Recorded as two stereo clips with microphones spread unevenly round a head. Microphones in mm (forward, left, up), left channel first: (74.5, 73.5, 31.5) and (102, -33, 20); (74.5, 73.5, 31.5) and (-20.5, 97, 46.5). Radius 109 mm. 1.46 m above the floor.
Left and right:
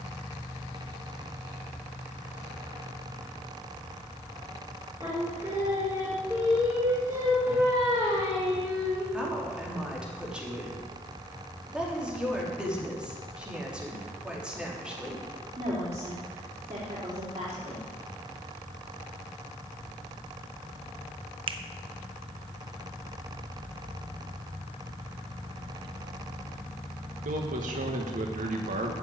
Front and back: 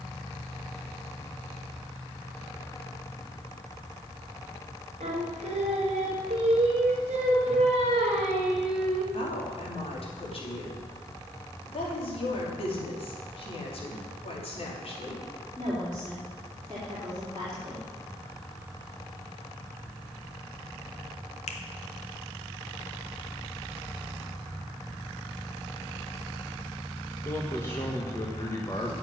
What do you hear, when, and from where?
5.0 s singing: 155° right, 1.4 m
9.1 s a woman speaking: 5° left, 4 m
15.6 s a woman speaking: 130° right, 3.5 m
21.5 s a finger snap: 35° right, 0.9 m
27.2 s a man speaking: 90° right, 1.5 m